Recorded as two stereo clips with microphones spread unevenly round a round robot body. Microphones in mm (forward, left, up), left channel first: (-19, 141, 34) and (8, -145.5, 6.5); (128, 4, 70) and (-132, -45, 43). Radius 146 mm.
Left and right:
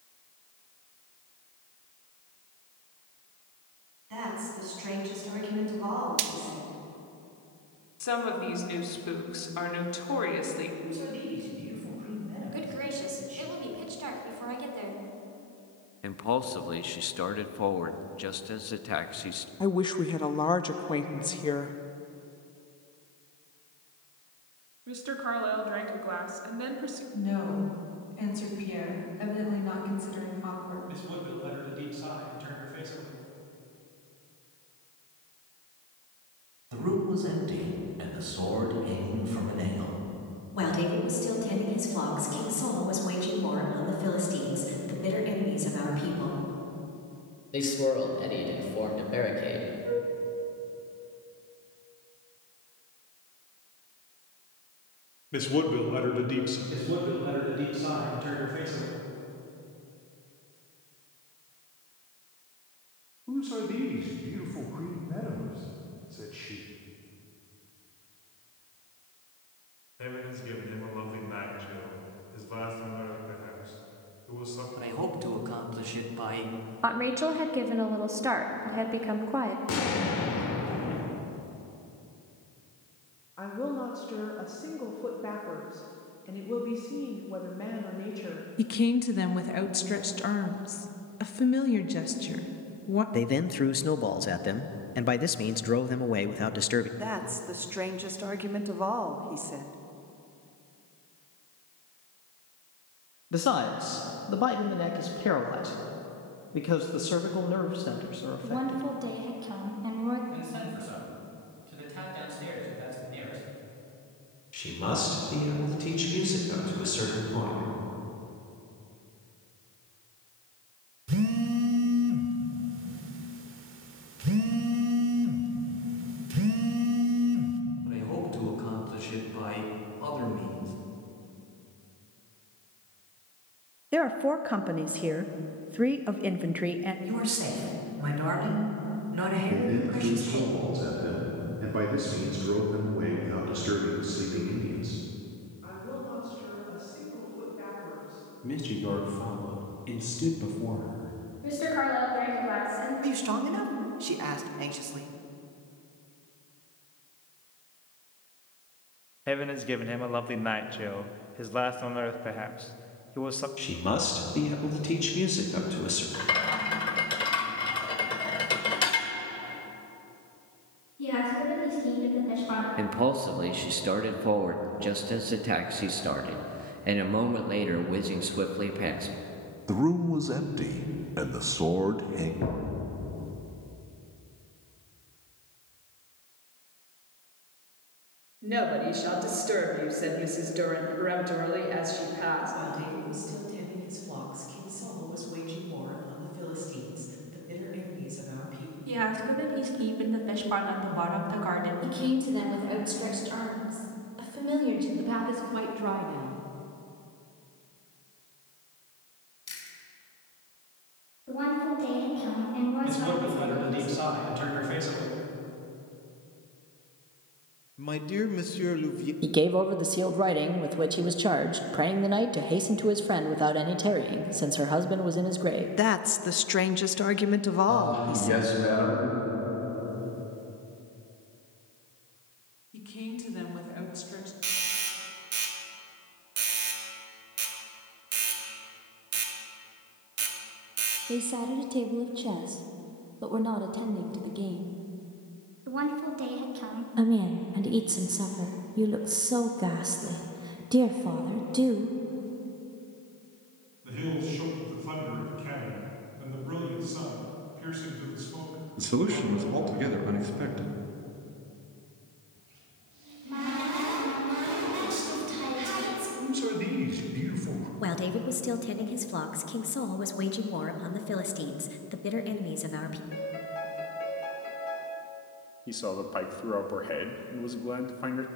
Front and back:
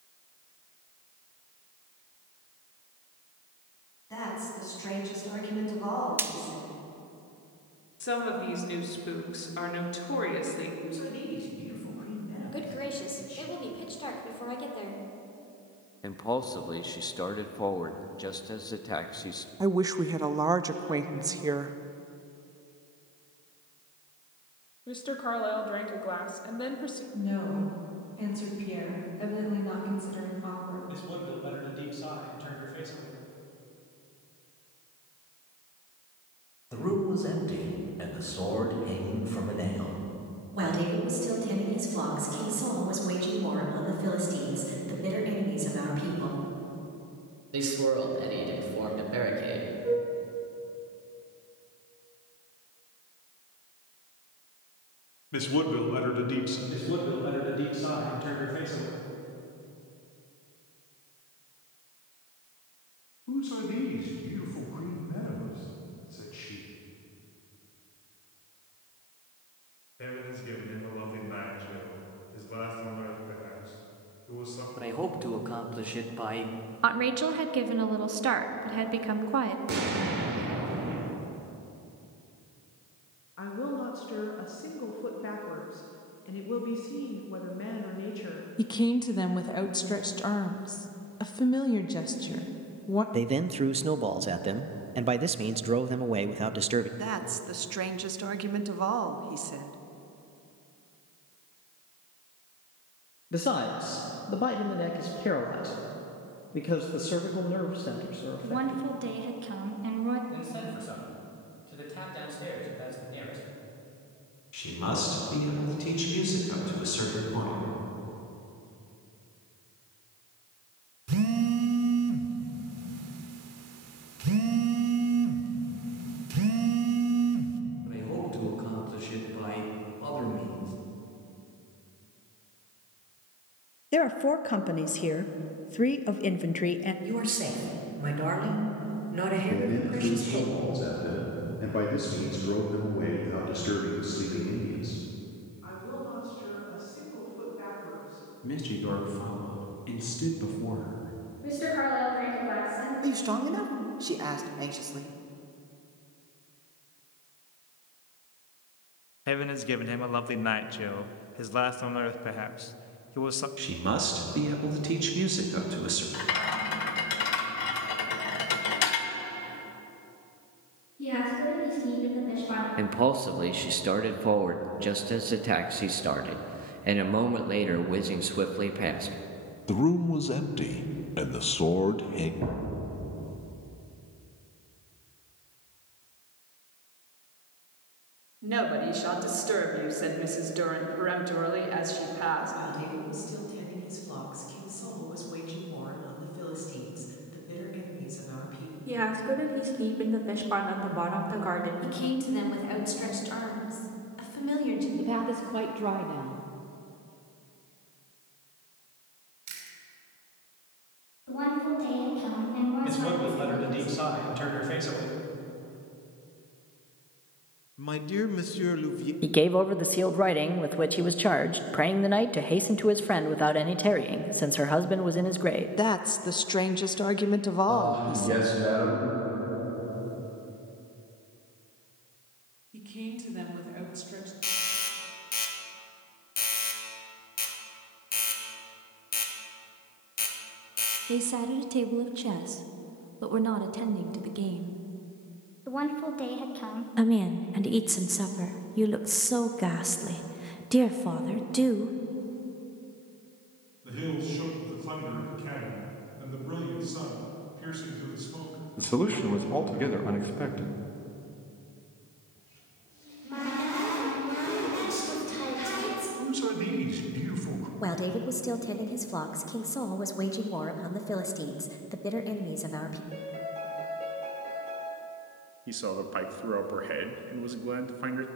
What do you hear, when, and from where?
4.1 s a woman speaking: 65° right, 5 m
6.2 s frying: 90° right, 0.8 m
8.0 s a woman speaking: 60° left, 1.8 m
10.8 s a man speaking: 20° right, 4 m
12.5 s a woman speaking: 60° right, 2 m
16.0 s a man speaking: 85° left, 0.7 m
19.6 s a woman speaking: 160° left, 0.5 m
24.9 s a woman speaking: 65° right, 1.4 m
27.1 s a woman speaking: 80° left, 3.5 m
30.9 s a man speaking: 60° right, 4 m
36.7 s a man speaking: 70° right, 3.5 m
40.5 s a woman speaking: 135° left, 5 m
47.5 s a man speaking: 160° left, 2.5 m
49.8 s a flute: 90° right, 3.5 m
55.3 s a man speaking: 30° left, 1.8 m
56.7 s a man speaking: 35° right, 1.8 m
63.3 s a man speaking: 5° left, 1.5 m
70.0 s a man speaking: 65° left, 3.5 m
74.8 s a man speaking: 85° right, 1.5 m
76.8 s a woman speaking: 160° right, 1.1 m
79.7 s an explosion: 140° left, 2 m
83.4 s a woman speaking: 15° left, 1.2 m
88.6 s a woman speaking: 80° left, 0.7 m
93.1 s a man speaking: 145° left, 0.5 m
97.0 s a woman speaking: 165° right, 0.9 m
103.3 s a man speaking: 65° left, 0.8 m
108.4 s a woman speaking: 155° right, 1.4 m
110.3 s a man speaking: 65° right, 4.5 m
114.5 s a man speaking: 30° left, 3 m
121.1 s a phone buzzing: 135° right, 0.8 m
127.8 s a man speaking: 60° left, 3 m
133.9 s a woman speaking: 20° right, 0.7 m
137.0 s a man speaking: 115° right, 2.5 m
139.5 s a man speaking: 45° right, 1.5 m
145.6 s a woman speaking: 35° left, 5 m
148.4 s a woman speaking: 30° left, 1.5 m
151.4 s a woman speaking: 60° left, 2.5 m
153.0 s a man speaking: 95° right, 1.4 m
159.3 s a man speaking: 5° left, 0.7 m
163.6 s a man speaking: 160° left, 1.3 m
166.1 s a rattle: 20° left, 1.1 m
171.0 s a woman speaking: 70° left, 6 m
172.8 s a man speaking: 130° right, 0.7 m
179.7 s a man speaking: 35° right, 0.7 m
182.4 s a thud: 125° left, 3.5 m
188.4 s a woman speaking: 140° right, 2 m
192.5 s a woman speaking: 20° right, 4 m
198.9 s a woman speaking: 90° right, 1.8 m
201.8 s a woman speaking: 10° right, 2.5 m
205.0 s a woman speaking: 115° right, 0.8 m
209.5 s chewing: 165° left, 3 m
211.3 s a woman speaking: 30° left, 5.5 m
212.8 s a man speaking: 80° right, 4 m
217.8 s a man speaking: 35° left, 0.7 m
219.2 s a man speaking: 80° right, 0.6 m
225.8 s a woman speaking: 80° left, 0.6 m
227.7 s a man speaking: 115° left, 4 m
232.7 s a woman speaking: 135° left, 2.5 m
234.4 s a doorbell: 45° right, 1.6 m
241.1 s a woman speaking: 155° right, 0.8 m
245.7 s a woman speaking: 80° right, 1.4 m
247.0 s a woman speaking: 95° right, 0.7 m
253.8 s a man speaking: 95° right, 5.5 m
258.8 s a man speaking: 75° right, 1.2 m
262.4 s a cupboard door: 70° right, 3 m
266.2 s a man speaking: 140° right, 2 m
267.8 s a woman speaking: 85° left, 1.0 m
273.1 s a piano: 125° left, 2.0 m
275.7 s a man speaking: 170° left, 1.1 m